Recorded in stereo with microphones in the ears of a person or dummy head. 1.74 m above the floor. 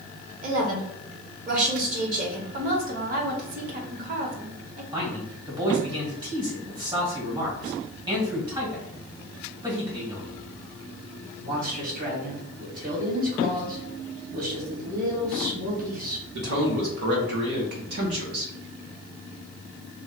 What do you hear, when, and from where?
0.4 s a woman speaking: 45° right (ahead or behind), 1.6 m
2.5 s a woman speaking: 45° right (ahead or behind), 0.7 m
4.9 s a man speaking: 20° right (ahead or behind), 1.7 m
11.4 s a man speaking: 50° right (ahead or behind), 1.4 m
16.4 s a man speaking: 60° right (ahead or behind), 1.1 m